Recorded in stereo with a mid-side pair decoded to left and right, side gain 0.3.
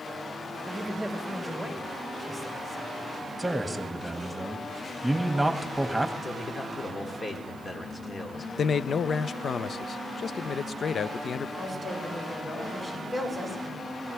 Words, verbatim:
You could never find your way, she says. Sorry I said the damage, though. You need not to pull half. Until they could not put a whole fate in veterans' tales. They made no rash promises, just admitted straight out that the Enterprise. She builds us.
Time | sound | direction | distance
0.7 | a man speaking | 5° left | 4.5 m
3.4 | a man speaking | 15° right | 2 m
6.2 | a man speaking | 45° left | 3 m
8.6 | a man speaking | 65° left | 0.6 m
11.6 | a woman speaking | 20° left | 6 m